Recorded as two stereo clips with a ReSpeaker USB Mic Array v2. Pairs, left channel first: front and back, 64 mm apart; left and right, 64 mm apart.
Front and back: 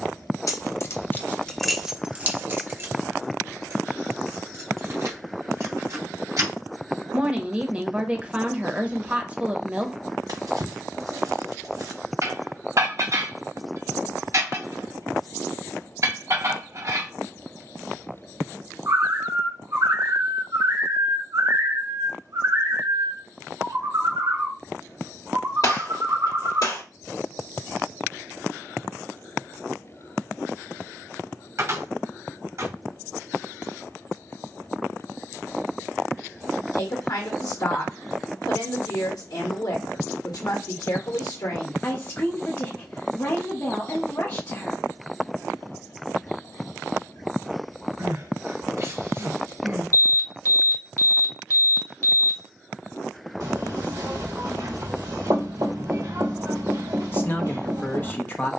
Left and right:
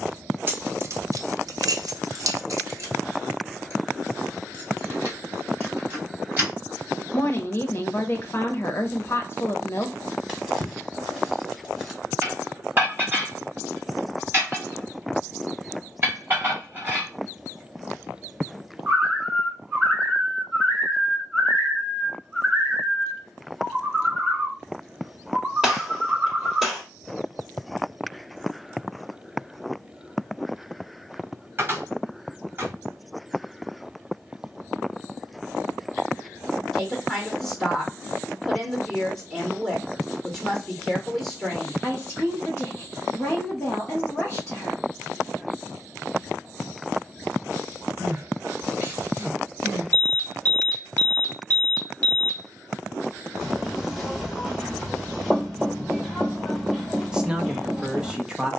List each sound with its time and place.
0.5 s keys jangling: 30° right, 0.7 m; by 6.5 s 150° right, 3 m
7.1 s a woman speaking: 120° left, 0.8 m
10.3 s a drawer: 170° right, 1.7 m
12.2 s dishes clattering: 145° right, 3 m
18.9 s a bird: 165° right, 2.5 m
25.6 s a gunshot: 5° right, 2.5 m
31.6 s a cupboard door: 145° right, 2.5 m
36.7 s a woman speaking: 5° left, 1.9 m
41.8 s a woman speaking: 30° left, 1.6 m
48.0 s crying: 140° right, 2.5 m
49.9 s an alarm: 40° left, 1.2 m
53.4 s knocking: 175° right, 3 m
57.1 s a man speaking: 25° right, 0.7 m